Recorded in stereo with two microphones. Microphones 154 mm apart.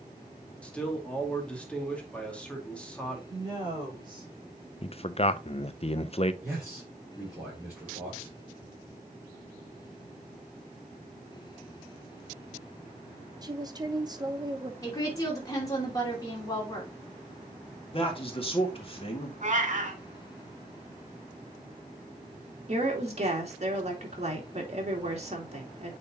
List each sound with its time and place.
0.6 s a man speaking: 10° left (ahead or behind), 2 m
3.3 s a woman speaking: 30° right (ahead or behind), 3.5 m
4.8 s a man speaking: 40° left (ahead or behind), 0.6 m
6.4 s a man speaking: 5° right (ahead or behind), 4 m
13.4 s a woman speaking: 25° right (ahead or behind), 0.9 m
14.8 s a woman speaking: 25° left (ahead or behind), 2.5 m
17.9 s a man speaking: 35° left (ahead or behind), 2 m
19.4 s a cat meowing: 55° right (ahead or behind), 1.6 m
22.7 s a woman speaking: 45° right (ahead or behind), 2 m